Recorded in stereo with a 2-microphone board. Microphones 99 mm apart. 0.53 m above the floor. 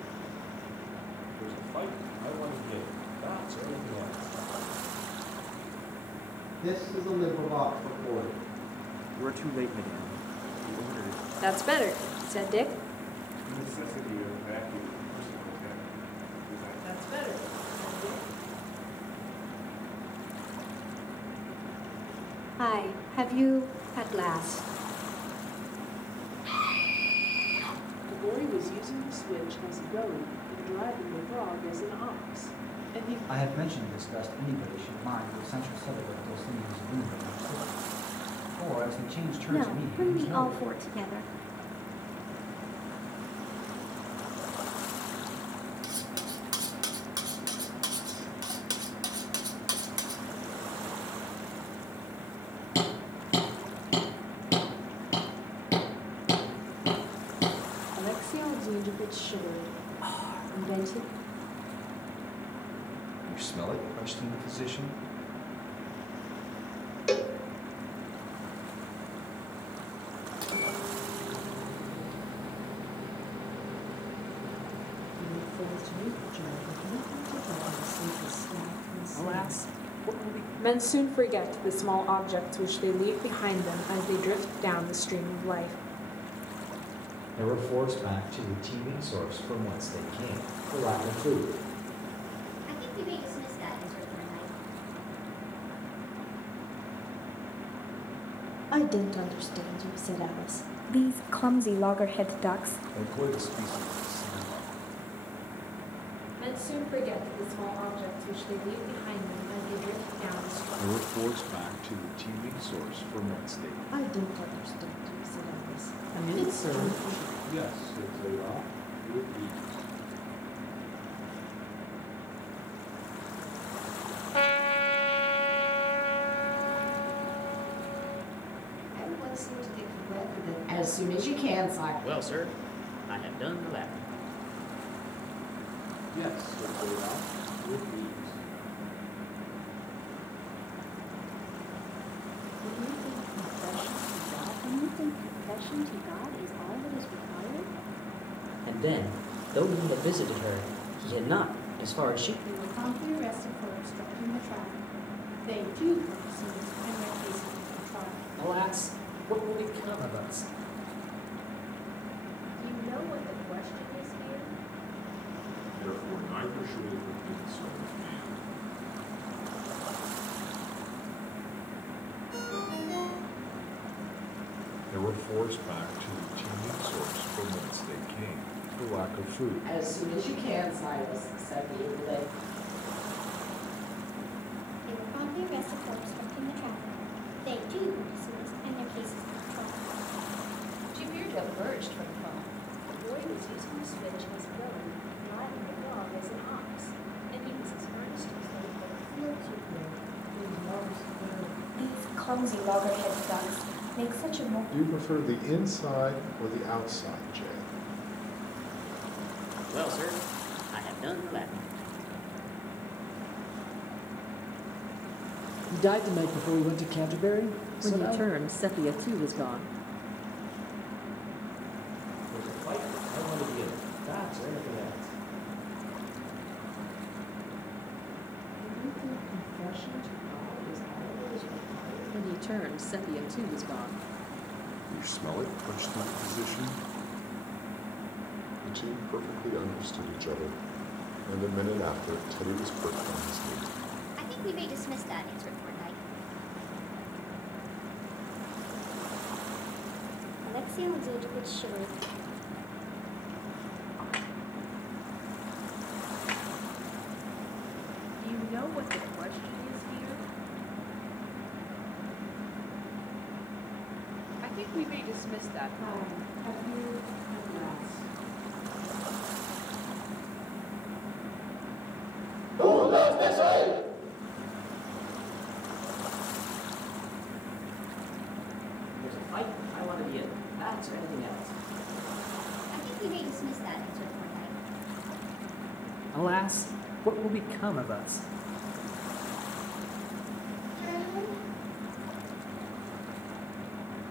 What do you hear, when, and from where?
1.4 s a man speaking: 65° right (ahead or behind), 2.5 m
6.6 s a man speaking: 15° right (ahead or behind), 4.5 m
9.2 s a man speaking: 20° right (ahead or behind), 0.6 m
11.4 s a woman speaking: centre (ahead or behind), 1.0 m
13.5 s a man speaking: 20° left (ahead or behind), 4.5 m
16.8 s a woman speaking: 10° left (ahead or behind), 4 m
22.6 s a woman speaking: 5° left (ahead or behind), 1.3 m
26.4 s a scream: 5° right (ahead or behind), 7.5 m
28.1 s a woman speaking: 10° left (ahead or behind), 1.3 m
33.3 s a man speaking: 10° right (ahead or behind), 3.5 m
39.5 s a woman speaking: 20° left (ahead or behind), 1.1 m
45.8 s cutlery clinking: 40° right (ahead or behind), 0.7 m
52.8 s hammering: 25° left (ahead or behind), 8.5 m
58.0 s a woman speaking: 40° left (ahead or behind), 1.5 m
60.0 s whispering: 25° left (ahead or behind), 0.8 m
63.3 s a man speaking: centre (ahead or behind), 3 m
67.1 s a cowbell: 5° left (ahead or behind), 1.0 m
70.4 s a microwave: 50° right (ahead or behind), 1.2 m
75.2 s a woman speaking: 30° left (ahead or behind), 7 m
79.2 s a man speaking: 25° left (ahead or behind), 1.0 m
80.6 s a woman speaking: 35° left (ahead or behind), 1.2 m
87.4 s a man speaking: 30° right (ahead or behind), 2.5 m
92.7 s a woman speaking: 10° right (ahead or behind), 7 m
98.7 s a woman speaking: 45° left (ahead or behind), 1.4 m
100.9 s a woman speaking: 20° left (ahead or behind), 0.8 m
103.0 s a man speaking: 40° left (ahead or behind), 2 m
106.4 s a woman speaking: 10° right (ahead or behind), 7.5 m
110.8 s a man speaking: 5° left (ahead or behind), 0.8 m
113.9 s a woman speaking: 35° left (ahead or behind), 1.3 m
116.1 s a woman speaking: 25° left (ahead or behind), 1.7 m
117.5 s a man speaking: 10° right (ahead or behind), 4.5 m
124.3 s a trumpet: 70° left (ahead or behind), 0.7 m
128.9 s a woman speaking: 5° right (ahead or behind), 5.5 m
130.7 s a woman speaking: 10° right (ahead or behind), 4.5 m
132.0 s a man speaking: 5° right (ahead or behind), 1.7 m
136.1 s a man speaking: 35° left (ahead or behind), 1.3 m
142.6 s a woman speaking: 15° left (ahead or behind), 1.5 m
144.6 s a woman speaking: 15° left (ahead or behind), 1.1 m
148.7 s a man speaking: 50° right (ahead or behind), 1.7 m
152.4 s a woman speaking: 20° right (ahead or behind), 3 m
158.4 s a man speaking: 55° right (ahead or behind), 2.5 m
162.6 s a woman speaking: 25° right (ahead or behind), 3 m
165.8 s a man speaking: centre (ahead or behind), 5.5 m
172.3 s a ringtone: 5° right (ahead or behind), 5.5 m
174.9 s a man speaking: 15° left (ahead or behind), 1.2 m
179.7 s a woman speaking: 10° left (ahead or behind), 4.5 m
184.9 s a woman speaking: 70° right (ahead or behind), 2.5 m
190.9 s a woman speaking: 10° right (ahead or behind), 3 m
192.9 s a woman speaking: 55° left (ahead or behind), 1.9 m
199.0 s a woman speaking: 10° right (ahead or behind), 5.5 m
201.7 s a woman speaking: 15° right (ahead or behind), 3 m
204.7 s a man speaking: 35° left (ahead or behind), 1.7 m
209.7 s a man speaking: 5° right (ahead or behind), 1.2 m
215.7 s a man speaking: 30° left (ahead or behind), 0.7 m
217.8 s a woman speaking: 20° right (ahead or behind), 0.6 m
222.3 s a man speaking: centre (ahead or behind), 2.5 m
228.6 s a woman speaking: 5° right (ahead or behind), 6.5 m
232.1 s a woman speaking: centre (ahead or behind), 0.8 m
234.9 s a man speaking: 30° left (ahead or behind), 0.8 m
238.7 s a man speaking: 50° right (ahead or behind), 1.4 m
244.2 s a woman speaking: centre (ahead or behind), 1.8 m
250.5 s a woman speaking: 60° right (ahead or behind), 1.2 m
252.0 s tapping: 35° right (ahead or behind), 4 m
254.0 s a crack: 15° left (ahead or behind), 1.6 m
258.2 s a woman speaking: 15° right (ahead or behind), 1.0 m
264.4 s a woman speaking: 15° right (ahead or behind), 1.1 m
265.8 s a woman speaking: 15° left (ahead or behind), 5.5 m
272.6 s a shout: 45° right (ahead or behind), 1.9 m
279.0 s a man speaking: 10° left (ahead or behind), 6.5 m
282.7 s a woman speaking: 10° right (ahead or behind), 4.5 m
286.1 s a man speaking: 15° left (ahead or behind), 0.8 m
290.7 s a child speaking: 25° left (ahead or behind), 7 m